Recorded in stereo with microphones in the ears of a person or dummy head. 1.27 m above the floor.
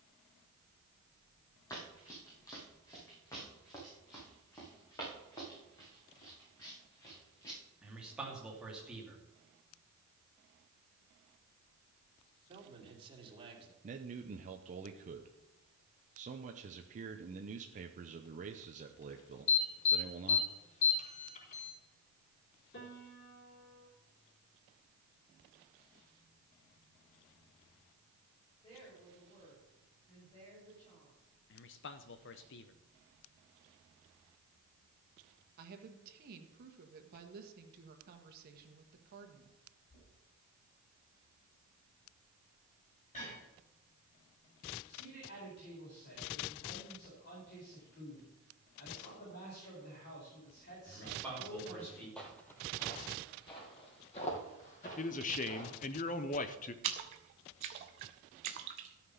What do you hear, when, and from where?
1.7 s running footsteps: 15° left (ahead or behind), 3 m
7.8 s a man speaking: 10° right (ahead or behind), 2.5 m
12.5 s a man speaking: 30° right (ahead or behind), 3 m
13.8 s a man speaking: 45° right (ahead or behind), 0.8 m
19.5 s an alarm: 40° left (ahead or behind), 4.5 m
22.7 s a piano: 65° left (ahead or behind), 3 m
28.6 s a woman speaking: 20° left (ahead or behind), 7 m
31.5 s a man speaking: 55° left (ahead or behind), 0.8 m
35.6 s a woman speaking: 55° right (ahead or behind), 1.6 m
39.9 s knocking: 35° left (ahead or behind), 5.5 m
44.9 s a man speaking: 50° left (ahead or behind), 4.5 m
50.9 s a man speaking: 5° left (ahead or behind), 5 m
52.2 s footsteps: 10° left (ahead or behind), 2 m; by 55.7 s 50° left (ahead or behind), 4 m
55.0 s a man speaking: 35° left (ahead or behind), 0.7 m
56.8 s a splash: 30° right (ahead or behind), 0.6 m